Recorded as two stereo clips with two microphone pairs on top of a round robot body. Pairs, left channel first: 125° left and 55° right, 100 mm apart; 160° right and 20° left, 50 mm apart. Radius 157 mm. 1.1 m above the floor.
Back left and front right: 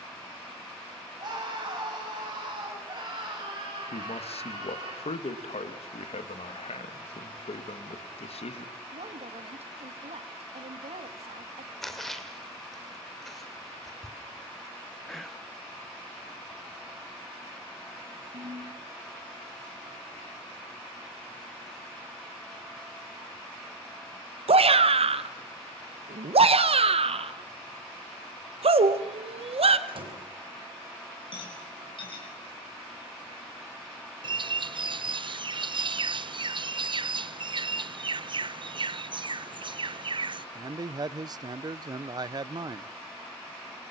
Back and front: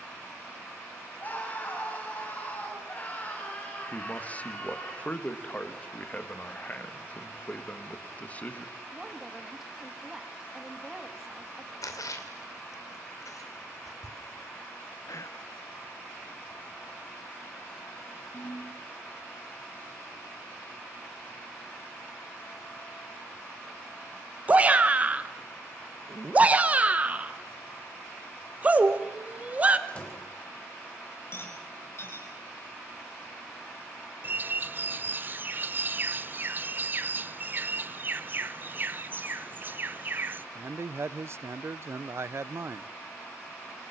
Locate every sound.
1.2 s a scream: 100° right, 9 m; by 4.9 s 95° right, 12 m
3.9 s a man speaking: 140° left, 2 m
8.9 s a woman speaking: 55° right, 2 m
11.8 s a splash: 150° right, 2.5 m
15.1 s whispering: 145° right, 0.9 m
18.3 s a ringtone: 100° right, 8 m
24.5 s a shout: 35° right, 1.1 m
29.9 s a door slam: 90° right, 5 m
31.3 s a rattle: 165° left, 6 m
34.2 s a bird: 20° right, 0.6 m
40.5 s a man speaking: 5° right, 0.5 m